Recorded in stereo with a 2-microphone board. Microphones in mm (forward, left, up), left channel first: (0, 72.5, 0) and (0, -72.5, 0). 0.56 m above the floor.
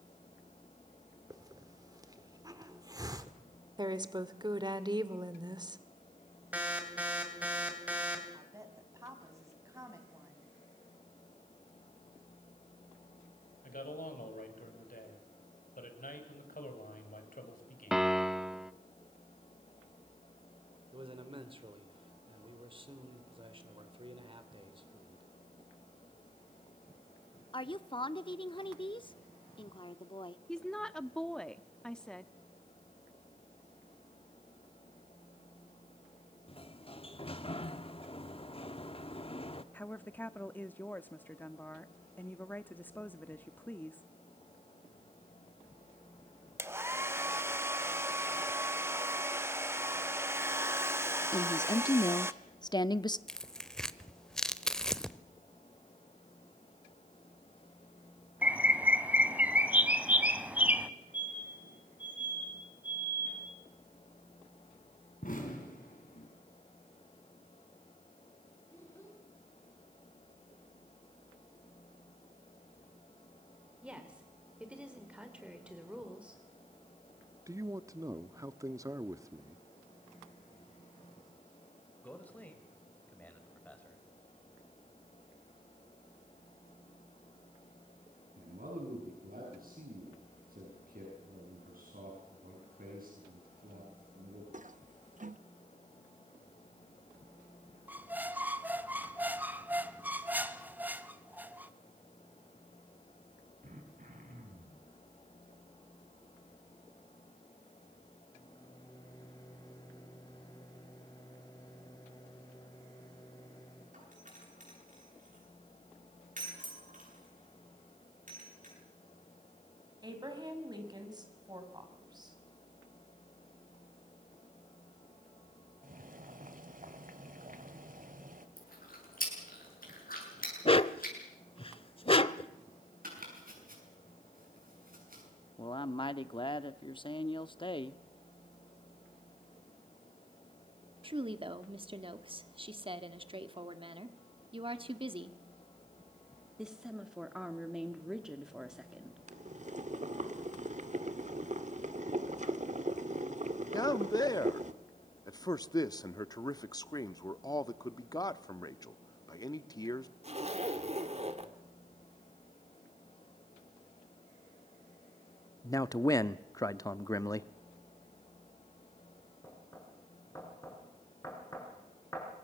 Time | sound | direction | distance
1.3 | a hiss | 25° right (ahead or behind) | 1.4 m
3.8 | a woman speaking | 30° right (ahead or behind) | 1.4 m
6.5 | an alarm | 10° right (ahead or behind) | 3.5 m
8.3 | a woman speaking | 20° right (ahead or behind) | 4 m
13.6 | a man speaking | 75° left (ahead or behind) | 4 m
17.9 | a piano | 5° right (ahead or behind) | 0.7 m
20.9 | a man speaking | 35° right (ahead or behind) | 2.5 m
27.5 | a woman speaking | 35° left (ahead or behind) | 0.9 m
30.5 | a woman speaking | 5° left (ahead or behind) | 0.7 m
36.5 | a sliding door | 40° left (ahead or behind) | 1.0 m
39.7 | a woman speaking | 15° left (ahead or behind) | 0.6 m
46.6 | a hair dryer | 15° right (ahead or behind) | 0.9 m
51.3 | a woman speaking | 30° left (ahead or behind) | 0.7 m
53.3 | tearing paper | 5° left (ahead or behind) | 0.8 m
58.4 | a bird | 10° right (ahead or behind) | 1.1 m
60.8 | a fire alarm | 65° right (ahead or behind) | 8.5 m
65.2 | an explosion | 70° left (ahead or behind) | 4.5 m
68.7 | a child speaking | 20° left (ahead or behind) | 5 m
73.8 | a woman speaking | 10° right (ahead or behind) | 2.5 m
77.5 | a man speaking | 20° right (ahead or behind) | 0.7 m
82.0 | a man speaking | 10° left (ahead or behind) | 3.5 m
88.4 | a man speaking | 80° right | 6 m
94.5 | a toilet flushing | 60° right (ahead or behind) | 0.7 m
97.9 | a squeak | 10° right (ahead or behind) | 1.0 m
103.6 | throat clearing | 70° right (ahead or behind) | 3.5 m
108.3 | a microwave | 25° left (ahead or behind) | 3.5 m
113.9 | a doorbell | 65° right (ahead or behind) | 9 m
120.0 | a woman speaking | 30° right (ahead or behind) | 4 m
125.8 | boiling | 70° right (ahead or behind) | 1.6 m
128.6 | chewing | 85° left | 7.5 m
130.7 | a dog barking | 40° left (ahead or behind) | 0.7 m
133.0 | chopping | 80° right | 7 m
135.6 | a man speaking | 35° left (ahead or behind) | 0.8 m
141.0 | a woman speaking | 35° right (ahead or behind) | 1.3 m
146.6 | a woman speaking | 5° right (ahead or behind) | 1.3 m
149.3 | boiling | 55° right (ahead or behind) | 1.4 m
153.7 | a man speaking | 25° left (ahead or behind) | 0.7 m
160.2 | a zipper | 50° right (ahead or behind) | 1.7 m
165.6 | a man speaking | 25° left (ahead or behind) | 0.6 m
169.4 | knocking | 20° left (ahead or behind) | 5.5 m